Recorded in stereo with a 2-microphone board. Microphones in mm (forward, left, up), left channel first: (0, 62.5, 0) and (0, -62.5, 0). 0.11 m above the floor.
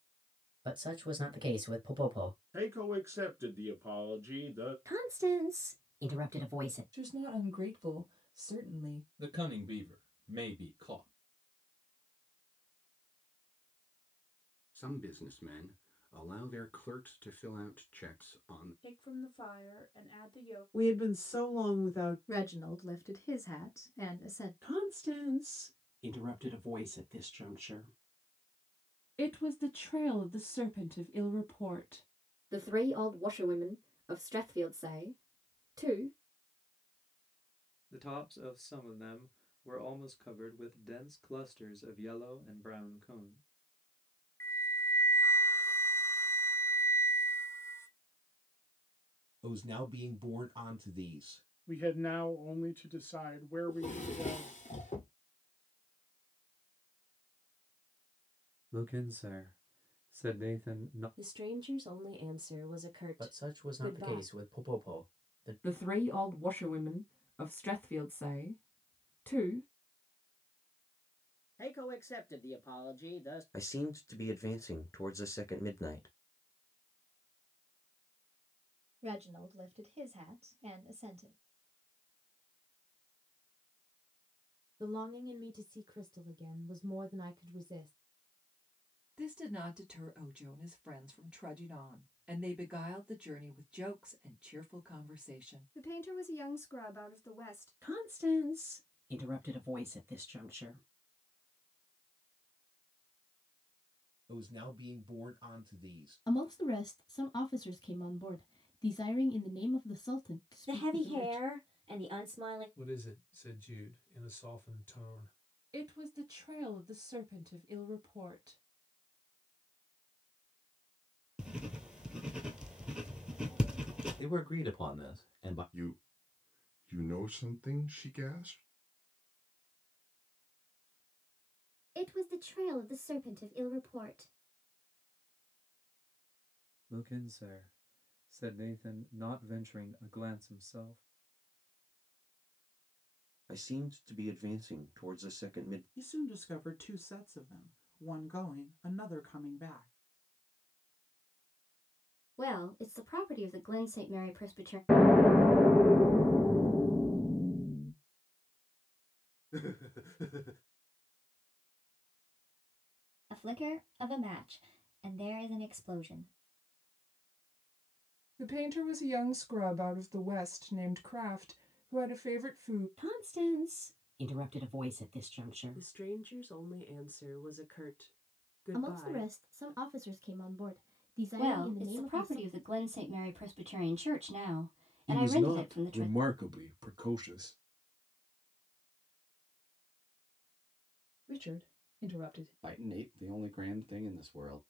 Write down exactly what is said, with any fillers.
But such was not the case with Popopo. Keiko accepted the apology. The Constance, interrupted a voice. "'Tis not ungrateful, certainly. The cunning beaver may be caught." Some businessmen allow their clerks to fill out checks on "Take from the fire and add the yolk." We had been so long without. Reginald lifted his hat and said, "Constance," interrupted a voice at this juncture. "It was the trail of the serpent of ill report." The three old washerwomen of Strathfield say, two. The tops of some of them were almost covered with dense clusters of yellow and brown cone. I was now being borne onto these. We had now only to decide where we should go. "Look in, sir," said Nathan. No the stranger's only answer was a curt, but such was not the case with Popopo. The, the three old washerwomen of Strathfield say, two. Keiko accepted the apology, thus I seemed to be advancing towards the second midnight. Reginald lifted his hat and assented. The longing in me to see Crystal again was more than I could resist. This did not deter Ojo and his friends from trudging on, and they beguiled the journey with jokes and cheerful conversation. The painter was a young scrub out of the west. "Constance," interrupted a voice at this juncture. I was now being borne onto these. Amongst the rest, some officers came on board, desiring in the name of the Sultan to speak. The heavy hair and the unsmiling. "What is it?" said Jude in a softened tone. "It was the trail of the serpent of ill report." They were agreed upon this, and by you, you know something? She gasped. "It was the trail of the serpent of ill report." "Look in, sir," said Nathan, not venturing a glance himself. I seemed to be advancing towards the second mid. He soon discovered two sets of them, one going, another coming back. "Well, it's the property of the Glen Saint Mary Presbyterian." A flicker of a match, and there is an explosion. The painter was a young scrub out of the west named Kraft, who had a favorite food. "Constance," interrupted a voice at this juncture. The stranger's only answer was a curt goodbye. Amongst the rest, some officers came on board. Well, in the it's the property of the Glen Saint Mary Presbyterian Church now, and I rented it from the church. Remarkably precocious. Richard interrupted. "Fighting Nate, the only grand thing in this world."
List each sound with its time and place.
0.7 s a man speaking: 40° right (ahead or behind), 2.5 m
2.5 s a man speaking: 20° right (ahead or behind), 1.5 m
4.8 s a woman speaking: 25° right (ahead or behind), 1.5 m
6.9 s a woman speaking: 30° right (ahead or behind), 2.0 m
9.2 s a man speaking: 35° right (ahead or behind), 1.8 m
14.8 s a man speaking: 15° left (ahead or behind), 1.2 m
18.8 s a woman speaking: 40° left (ahead or behind), 1.4 m
20.7 s a woman speaking: 20° left (ahead or behind), 1.8 m
22.3 s a woman speaking: 25° left (ahead or behind), 1.1 m
24.6 s a woman speaking: 20° right (ahead or behind), 1.7 m
29.2 s a woman speaking: 15° left (ahead or behind), 1.3 m
32.5 s a woman speaking: 30° right (ahead or behind), 1.7 m
37.9 s a man speaking: centre (ahead or behind), 1.4 m
44.4 s a flute: 20° left (ahead or behind), 0.5 m
49.4 s a man speaking: 40° right (ahead or behind), 2 m
51.7 s a man speaking: 15° left (ahead or behind), 1.4 m
53.7 s a drawer: 75° left (ahead or behind), 1.0 m
58.7 s a man speaking: 15° right (ahead or behind), 1.2 m
61.2 s a woman speaking: 35° right (ahead or behind), 1.8 m
63.2 s a man speaking: 35° right (ahead or behind), 1.6 m
65.6 s a woman speaking: 15° left (ahead or behind), 1.3 m
71.6 s a man speaking: 20° left (ahead or behind), 1.2 m
73.5 s a man speaking: 25° left (ahead or behind), 1.1 m
79.0 s a woman speaking: 55° right (ahead or behind), 2 m
84.8 s a woman speaking: 35° right (ahead or behind), 2 m
89.2 s a woman speaking: 5° right (ahead or behind), 1.5 m
95.8 s a woman speaking: 20° left (ahead or behind), 1.3 m
97.8 s a woman speaking: 20° right (ahead or behind), 1.8 m
104.3 s a man speaking: 35° right (ahead or behind), 2.5 m
106.3 s a woman speaking: 30° left (ahead or behind), 1.7 m
110.7 s a woman speaking: 40° right (ahead or behind), 2 m
112.8 s a man speaking: 15° left (ahead or behind), 2 m
115.7 s a woman speaking: 30° right (ahead or behind), 1.8 m
121.4 s writing: 5° right (ahead or behind), 0.7 m
124.2 s a man speaking: 40° left (ahead or behind), 1.4 m
125.7 s a man speaking: 10° right (ahead or behind), 1.2 m
131.9 s a woman speaking: 20° right (ahead or behind), 1.5 m
136.9 s a man speaking: 25° right (ahead or behind), 1.4 m
143.5 s a man speaking: 30° right (ahead or behind), 1.4 m
146.0 s a woman speaking: 20° left (ahead or behind), 1.1 m
152.4 s a woman speaking: 25° left (ahead or behind), 1.4 m
154.9 s an explosion: centre (ahead or behind), 0.9 m
159.5 s laughter: 25° left (ahead or behind), 1.1 m
163.3 s a woman speaking: 50° right (ahead or behind), 2.5 m
168.4 s a woman speaking: 25° right (ahead or behind), 1.6 m
173.0 s a woman speaking: 55° right (ahead or behind), 2 m
175.8 s a woman speaking: 15° left (ahead or behind), 1.2 m
178.7 s a woman speaking: 25° right (ahead or behind), 1.3 m
181.4 s a woman speaking: 55° right (ahead or behind), 2 m
185.1 s a man speaking: 35° right (ahead or behind), 1.3 m
191.3 s a woman speaking: 30° right (ahead or behind), 1.9 m
192.6 s a man speaking: 45° right (ahead or behind), 2 m